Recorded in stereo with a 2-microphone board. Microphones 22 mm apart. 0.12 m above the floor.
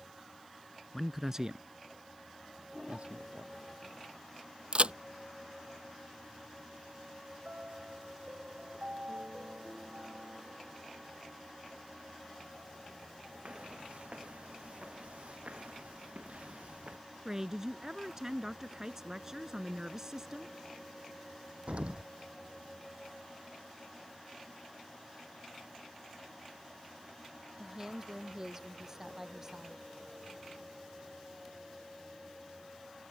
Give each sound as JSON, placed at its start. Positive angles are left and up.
{"t": 0.9, "sound": "a man speaking", "side_deg": 10}
{"t": 4.7, "sound": "a crack", "side_deg": -55}
{"t": 7.5, "sound": "a piano", "side_deg": -60}
{"t": 13.4, "sound": "footsteps", "side_deg": -70}
{"t": 17.2, "sound": "a woman speaking", "side_deg": -25}
{"t": 21.7, "sound": "an explosion", "side_deg": -65}
{"t": 27.6, "sound": "a woman speaking", "side_deg": -20}